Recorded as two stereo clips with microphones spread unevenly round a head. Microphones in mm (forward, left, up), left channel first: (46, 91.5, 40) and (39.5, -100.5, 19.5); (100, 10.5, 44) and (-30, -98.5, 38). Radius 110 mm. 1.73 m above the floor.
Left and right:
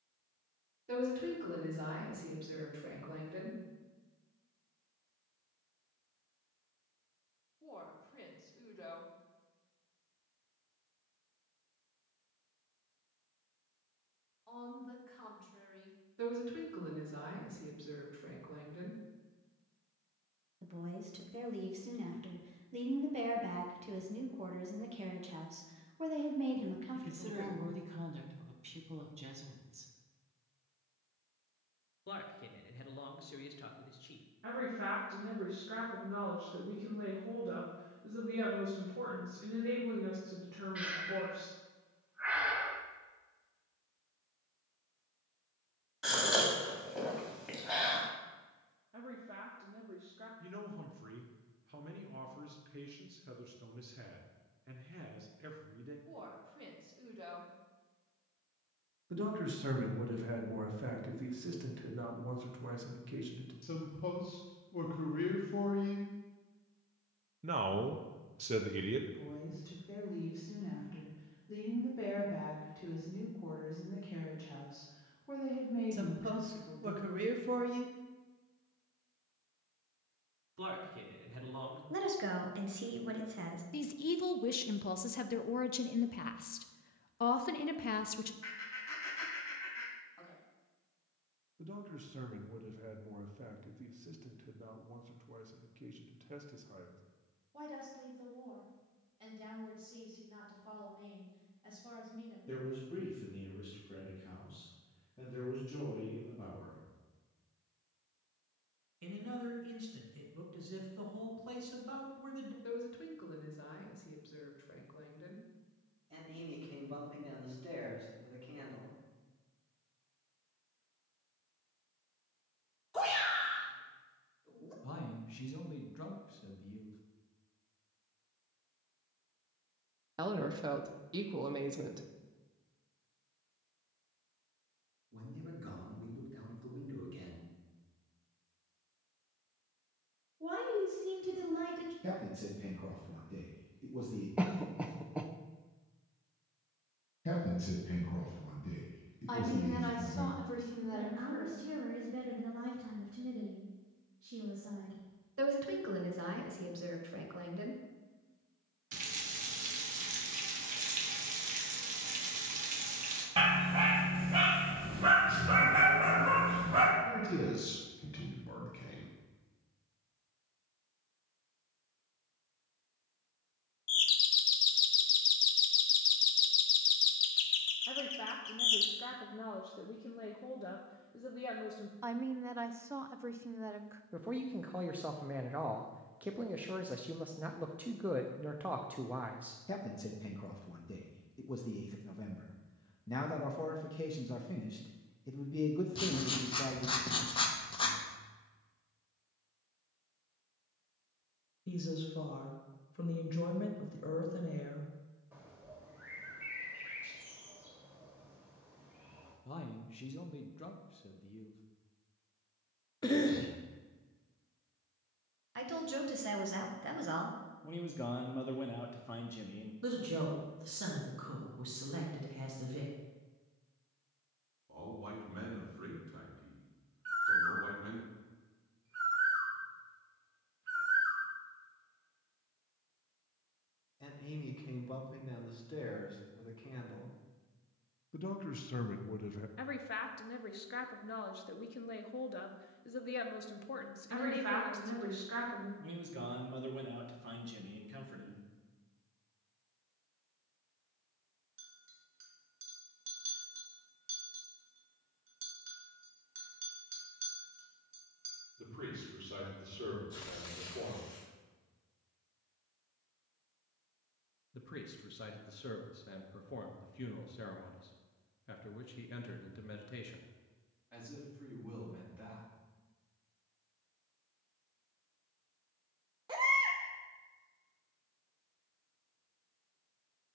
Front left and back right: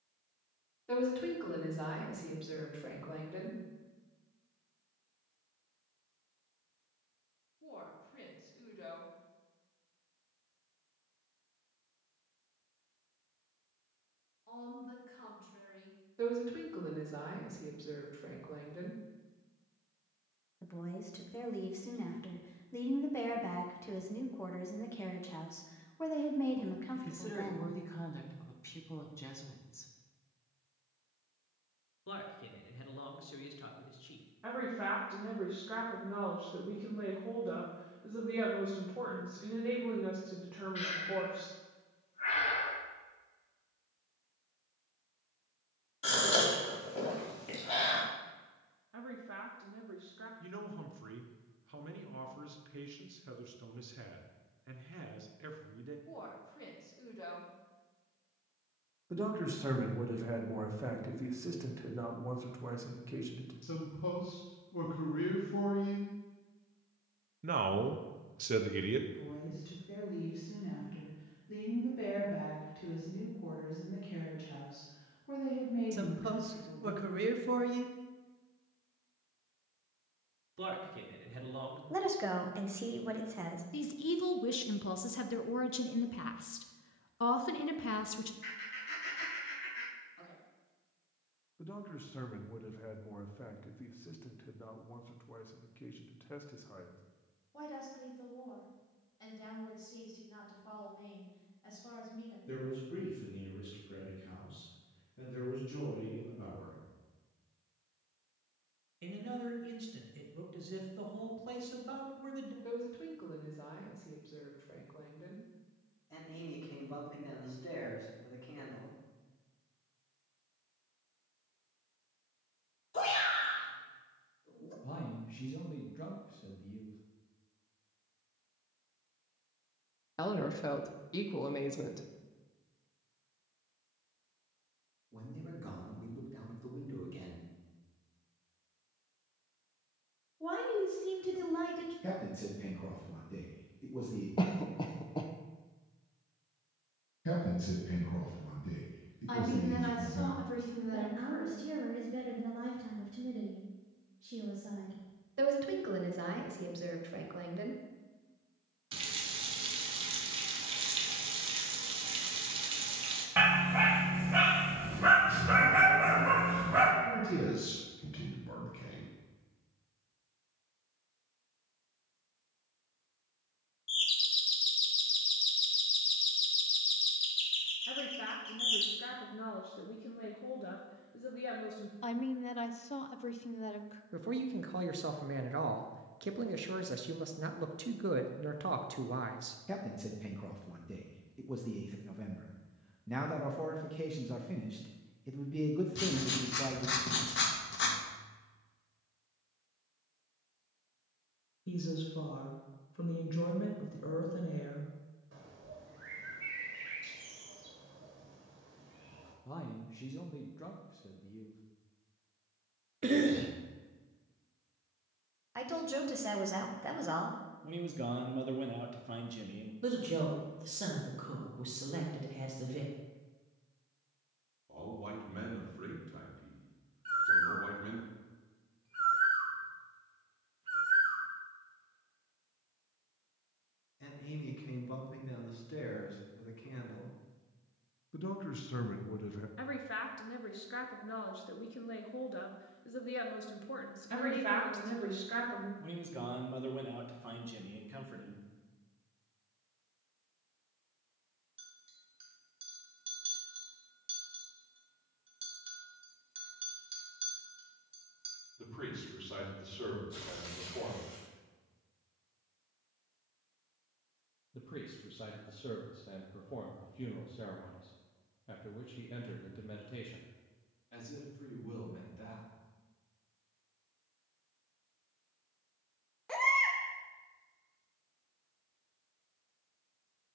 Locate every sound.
0.9 s a woman speaking: 40° right, 4 m; by 3.6 s 65° right, 4 m
7.6 s a woman speaking: 15° left, 1.9 m
14.5 s a woman speaking: 5° left, 3 m
16.2 s a woman speaking: 70° right, 3 m
20.6 s a woman speaking: 35° right, 1.6 m
26.9 s a woman speaking: 35° right, 1.4 m
32.1 s a man speaking: 50° left, 1.1 m
34.4 s a woman speaking: 60° right, 1.7 m
40.8 s breathing: 5° right, 0.7 m
46.0 s a gasp: straight ahead, 2.5 m
48.9 s a woman speaking: 155° right, 0.7 m
50.4 s a man speaking: 140° right, 0.9 m
56.1 s a woman speaking: 25° right, 1.9 m
59.1 s a man speaking: 65° right, 1.4 m
63.6 s a man speaking: 45° left, 0.9 m
67.4 s a man speaking: 140° right, 0.5 m
69.0 s a woman speaking: 15° left, 2 m
75.9 s a man speaking: 145° right, 0.7 m
80.6 s a man speaking: 120° right, 1.3 m
81.9 s a woman speaking: 65° right, 1.1 m
83.7 s a woman speaking: 50° left, 0.6 m
88.4 s laughter: 15° left, 3.5 m
91.6 s a man speaking: 40° right, 1.0 m
97.5 s a woman speaking: 25° right, 3.5 m
102.5 s a man speaking: 15° left, 3 m
109.0 s a man speaking: 120° right, 1.7 m
112.6 s a woman speaking: 115° left, 1.2 m
116.1 s a man speaking: 30° right, 3.5 m
122.9 s a shout: 5° right, 3.5 m
124.8 s a man speaking: 95° left, 1.2 m
130.2 s a woman speaking: 25° right, 0.7 m
135.1 s a man speaking: 65° right, 3.5 m
140.4 s a woman speaking: 45° right, 4 m
142.0 s a man speaking: 35° right, 2.5 m
144.4 s a cough: 5° right, 0.7 m
147.2 s a man speaking: 35° left, 1.9 m
149.3 s a woman speaking: 20° left, 2 m
150.9 s a woman speaking: 95° right, 1.6 m
155.4 s a woman speaking: 120° right, 1.5 m
158.9 s a running tap: 110° right, 0.8 m
163.4 s a dog barking: 80° right, 1.1 m
167.0 s a man speaking: 45° left, 1.5 m
173.9 s a doorbell: 100° left, 0.7 m
177.9 s a woman speaking: 25° left, 0.7 m
182.0 s a woman speaking: 15° right, 0.6 m
184.1 s a man speaking: straight behind, 0.5 m
189.7 s a man speaking: 130° left, 0.7 m
195.9 s writing: 25° left, 1.0 m
201.7 s a woman speaking: 50° left, 1.3 m
205.3 s a bird: 175° right, 1.0 m
209.4 s a man speaking: 100° left, 0.6 m
213.0 s a cough: 160° left, 0.7 m
215.6 s a woman speaking: 65° right, 1.3 m
217.6 s a man speaking: 165° left, 0.7 m
219.8 s a woman speaking: 95° right, 1.3 m
224.7 s a man speaking: 95° right, 2 m
227.1 s a bird: 85° right, 1.4 m
234.0 s a man speaking: 20° left, 1.7 m
238.1 s a man speaking: 50° left, 0.7 m
239.6 s a woman speaking: 65° left, 0.8 m
244.1 s a woman speaking: 95° right, 1.9 m
245.8 s a man speaking: 65° right, 1.6 m
251.6 s a clink: 85° right, 1.6 m
258.6 s a man speaking: 50° right, 4 m
260.1 s tearing paper: 75° left, 1.3 m
264.5 s a man speaking: 100° left, 0.7 m
270.9 s a man speaking: 10° right, 3.5 m
276.3 s a baby crying: 35° right, 1.1 m